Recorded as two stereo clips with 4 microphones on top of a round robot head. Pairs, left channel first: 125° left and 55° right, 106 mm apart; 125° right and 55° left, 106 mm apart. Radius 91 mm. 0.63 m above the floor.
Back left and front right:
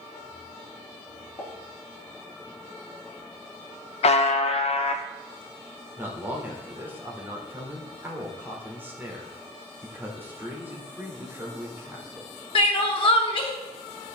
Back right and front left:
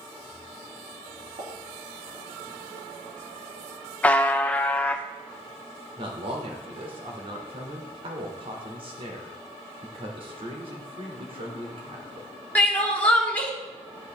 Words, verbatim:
Not long after this, Avenant found an owl caught in a snare. He cut the strings and freed the trembling cat.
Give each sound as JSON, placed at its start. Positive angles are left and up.
{"t": 1.4, "sound": "a pop", "azimuth_deg": 65, "distance_m": 2.5}
{"t": 4.0, "sound": "a buzzer", "azimuth_deg": 155, "distance_m": 0.5}
{"t": 6.0, "sound": "a man speaking", "azimuth_deg": 20, "distance_m": 1.9}
{"t": 12.6, "sound": "crying", "azimuth_deg": 160, "distance_m": 1.5}